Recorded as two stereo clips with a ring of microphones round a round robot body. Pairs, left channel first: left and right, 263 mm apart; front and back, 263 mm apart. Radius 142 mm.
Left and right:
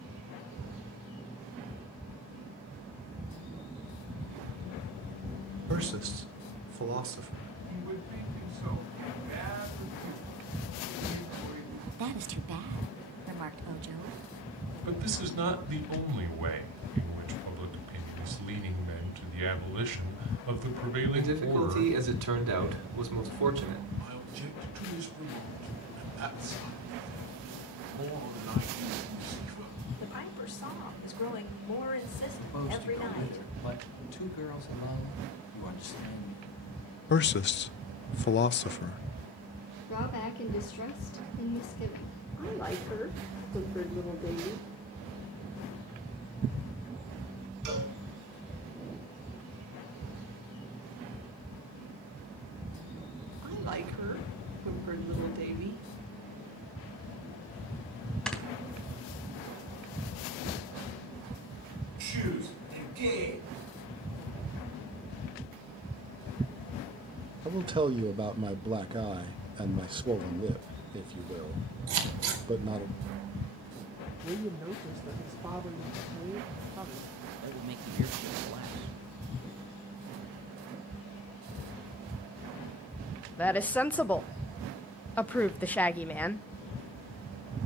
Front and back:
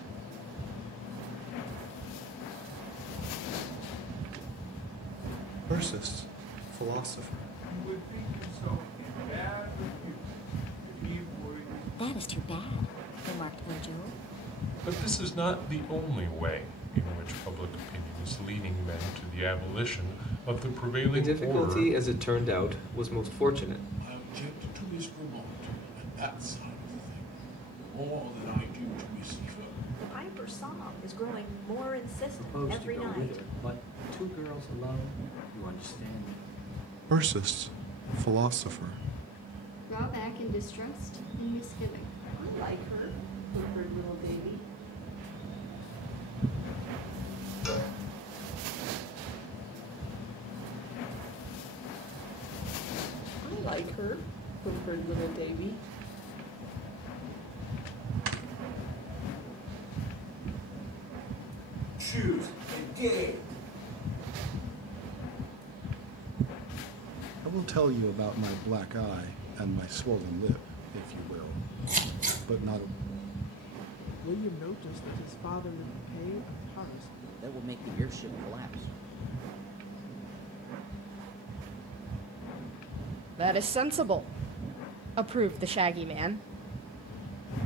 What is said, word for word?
Persis, philosopher. You would think it's so bad. That is too bad, remarked Ojo. But this is not the only way in which public opinion is leading men to the abolition of the prevailing order. The difficulty, order. as it turned out, was most fortunate. I object to this remote, and that side of it, more than I can receive her. The Piper song is growing more insistent Most every night. Like two girls alone, you understand? Persis, philosopher. Drawback and distrust and misgiving. I like her, whimpered little baby. I like her, whimpered little Davy. Choose the game. I will tell you about my black eye and my swollen lip, if you will, but not a... William noticed that his father was pale. That will make the earship relax. That is sensible, approved the Shaggy Man.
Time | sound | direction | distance
5.7 | a man speaking | 130° right | 3 m
7.7 | a man speaking | 115° right | 9.5 m
12.0 | a woman speaking | 70° right | 1.3 m
14.8 | a man speaking | 90° right | 4 m
21.1 | a man speaking | 95° right | 3 m
24.0 | a man speaking | 120° right | 6 m
30.0 | a woman speaking | 90° left | 3.5 m
32.4 | a man speaking | 85° left | 3 m
37.1 | a man speaking | 135° left | 0.6 m
39.9 | a woman speaking | 60° left | 2.0 m
42.4 | a woman speaking | 170° left | 3 m
47.6 | a cowbell | 90° right | 6 m
53.4 | a woman speaking | 70° right | 2 m
58.3 | snoring | 175° left | 3.5 m
62.0 | a man speaking | 100° right | 8.5 m
67.5 | a man speaking | 160° right | 1.2 m
71.9 | scissors | 120° right | 4.5 m
74.2 | a woman speaking | 10° right | 0.7 m
77.4 | a man speaking | 100° right | 0.9 m
83.4 | a woman speaking | 160° left | 0.6 m